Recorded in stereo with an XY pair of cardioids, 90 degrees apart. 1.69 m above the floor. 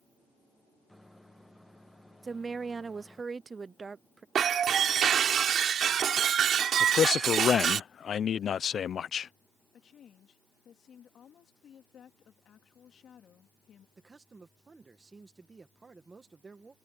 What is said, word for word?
So Mariana was hurried to a dark... For Christopher Wren, I need not say much. A change that seemed almost the effect of actual shadow came. The custom of plunder seems to be a part of most of their war.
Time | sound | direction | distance
0.9 | a microwave | 5° left | ?
2.2 | a woman speaking | 35° right | ?
4.3 | breaking glass | 65° right | ?
6.8 | a man speaking | 55° left | ?
9.7 | a woman speaking | 65° left | ?
14.0 | a man speaking | 35° right | ?